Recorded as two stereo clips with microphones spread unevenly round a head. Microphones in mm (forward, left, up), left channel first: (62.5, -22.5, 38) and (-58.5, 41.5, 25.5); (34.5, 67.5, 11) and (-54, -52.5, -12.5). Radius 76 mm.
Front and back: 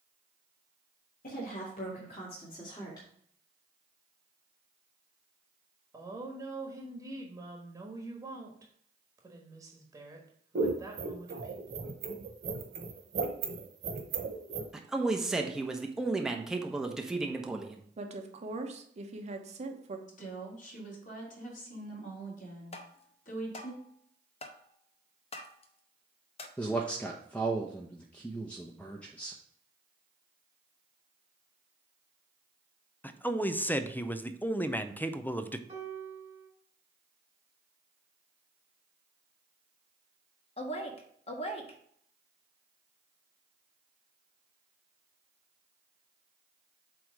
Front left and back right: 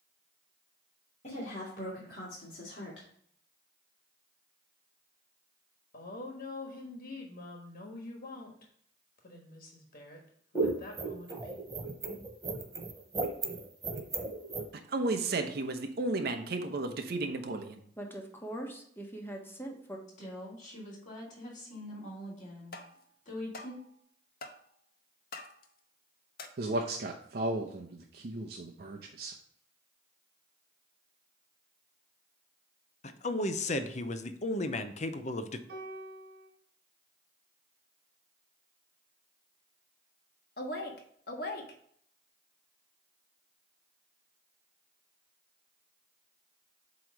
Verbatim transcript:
It had half broken Constance's heart. Oh, no, indeed, Mum. No, you won't, put in Missus Barrett, who at that moment appeared. I always said he was the only man capable of defeating Napoleon. But of course, if you had sent for... Still, she was glad to have seen them all again, though he didn't... His lucks got fouled under the keels of the barges. I always said he was the only man capable of... Awake! Awake!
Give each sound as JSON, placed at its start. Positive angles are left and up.
{"t": 1.2, "sound": "a woman speaking", "azimuth_deg": 0, "distance_m": 2.0}
{"t": 5.9, "sound": "a woman speaking", "azimuth_deg": 80, "distance_m": 1.4}
{"t": 10.6, "sound": "scissors", "azimuth_deg": 160, "distance_m": 1.2}
{"t": 14.7, "sound": "a man speaking", "azimuth_deg": -125, "distance_m": 0.9}
{"t": 18.0, "sound": "a woman speaking", "azimuth_deg": 135, "distance_m": 1.3}
{"t": 20.1, "sound": "a woman speaking", "azimuth_deg": 5, "distance_m": 3.5}
{"t": 22.7, "sound": "tapping", "azimuth_deg": 20, "distance_m": 0.8}
{"t": 26.6, "sound": "a man speaking", "azimuth_deg": -110, "distance_m": 0.7}
{"t": 33.0, "sound": "a man speaking", "azimuth_deg": 50, "distance_m": 0.6}
{"t": 35.7, "sound": "a piano", "azimuth_deg": -155, "distance_m": 2.5}
{"t": 40.6, "sound": "a woman speaking", "azimuth_deg": 20, "distance_m": 1.4}